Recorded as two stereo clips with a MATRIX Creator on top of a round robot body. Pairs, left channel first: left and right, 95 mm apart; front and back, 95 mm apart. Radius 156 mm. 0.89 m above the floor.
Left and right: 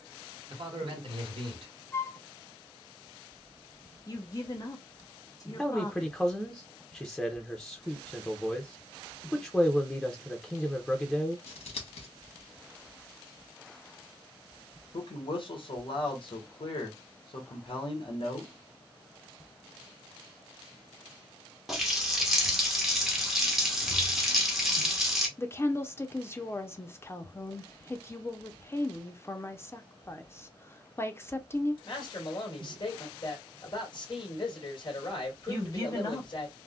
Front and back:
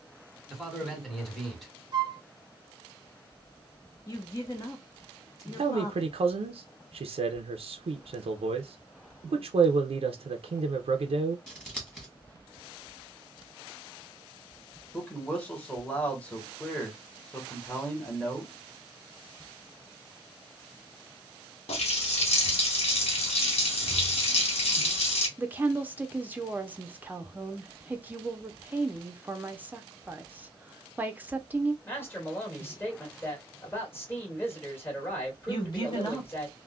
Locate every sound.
0.5 s a man speaking: 85° right, 1.5 m
1.9 s a flute: 150° left, 0.7 m
4.1 s a woman speaking: 45° left, 0.9 m
5.6 s a man speaking: 175° left, 0.5 m
11.5 s scissors: 85° left, 1.4 m
14.9 s a man speaking: 75° left, 1.3 m
21.7 s a running tap: straight ahead, 0.9 m
25.4 s a woman speaking: 125° left, 0.8 m
31.9 s a man speaking: 65° left, 1.8 m
35.5 s a woman speaking: 35° left, 1.9 m